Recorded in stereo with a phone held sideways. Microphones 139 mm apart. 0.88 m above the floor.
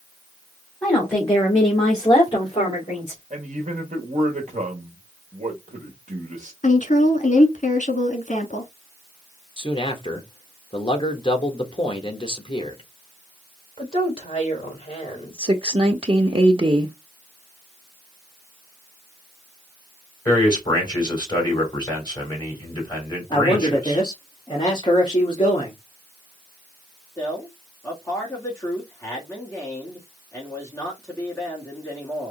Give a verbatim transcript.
I don't think there are many mice left on Farmer Green's. And even if it were to come, what could it do to... An eternal and imperishable example. Soon after, the lugger doubled the point and disappeared. But don't tie your own hands. six nineteen A D. Various branches of study represent so many independent branches. I wondered at this, and asked her if she was going. Still, a part of the truth had been gained, and was not to be abandoned anymore.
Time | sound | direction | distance
0.8 | a woman speaking | 15° left (ahead or behind) | 2.5 m
3.3 | a man speaking | 60° right (ahead or behind) | 1.4 m
6.6 | a woman speaking | 65° left (ahead or behind) | 1.7 m
9.6 | a man speaking | 40° left (ahead or behind) | 1.4 m
13.8 | a woman speaking | 45° left (ahead or behind) | 3 m
15.4 | a woman speaking | 40° right (ahead or behind) | 0.8 m
20.2 | a man speaking | 30° left (ahead or behind) | 3.5 m
23.3 | a man speaking | 35° left (ahead or behind) | 1.4 m
27.2 | a man speaking | 20° left (ahead or behind) | 2 m